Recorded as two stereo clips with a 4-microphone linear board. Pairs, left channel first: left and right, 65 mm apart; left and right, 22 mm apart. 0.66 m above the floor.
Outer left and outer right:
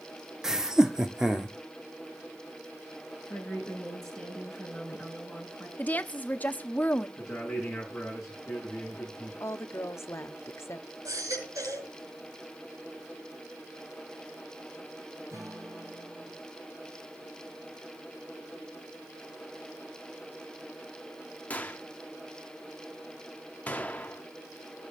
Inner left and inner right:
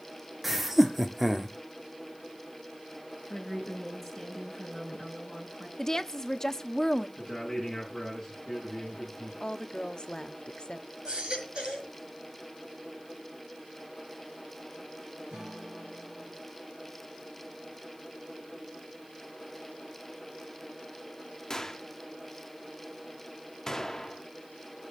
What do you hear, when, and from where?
0.4 s laughter: 5° right (ahead or behind), 0.7 m; by 1.6 s 10° right (ahead or behind), 1.6 m
3.3 s a woman speaking: 10° left (ahead or behind), 7 m
5.8 s a woman speaking: 25° left (ahead or behind), 1.2 m
7.2 s a man speaking: 5° left (ahead or behind), 9 m
9.4 s a woman speaking: 45° left (ahead or behind), 1.0 m
11.1 s a baby crying: 55° right (ahead or behind), 7.5 m
15.3 s a guitar: 55° right (ahead or behind), 6 m
21.5 s a gunshot: 25° left (ahead or behind), 1.0 m